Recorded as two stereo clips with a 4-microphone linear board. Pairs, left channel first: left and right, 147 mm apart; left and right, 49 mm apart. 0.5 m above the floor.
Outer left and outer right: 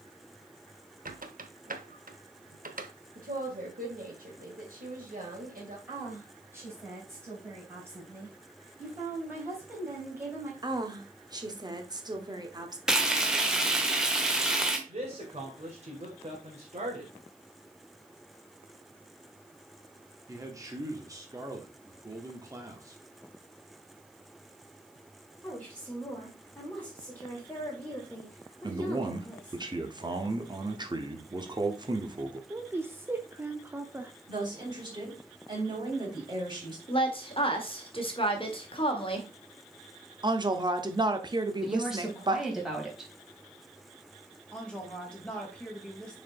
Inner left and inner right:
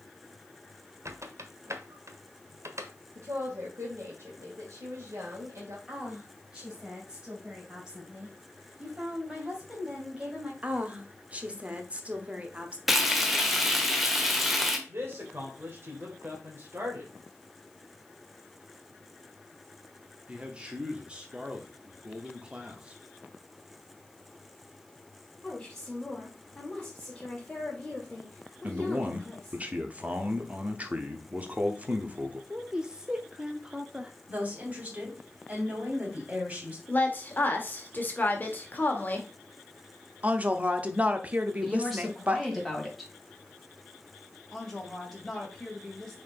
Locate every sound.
1.1 s a squeak: 70° right (ahead or behind), 0.7 m
3.1 s a woman speaking: 65° right (ahead or behind), 2.5 m
5.9 s a woman speaking: 15° right (ahead or behind), 3 m
10.6 s a woman speaking: 30° right (ahead or behind), 1.0 m
12.9 s frying: 5° right (ahead or behind), 1.1 m
14.9 s a man speaking: 45° right (ahead or behind), 2 m
20.3 s a man speaking: 25° right (ahead or behind), 1.1 m
25.4 s a woman speaking: 15° left (ahead or behind), 2 m
28.6 s a man speaking: 30° right (ahead or behind), 1.0 m
32.5 s a woman speaking: 15° right (ahead or behind), 0.7 m
34.3 s a woman speaking: 30° right (ahead or behind), 3 m
36.9 s a woman speaking: 35° left (ahead or behind), 1.4 m
40.2 s a woman speaking: 30° right (ahead or behind), 0.8 m
41.6 s a woman speaking: centre (ahead or behind), 2.5 m
44.5 s a woman speaking: 5° left (ahead or behind), 2.5 m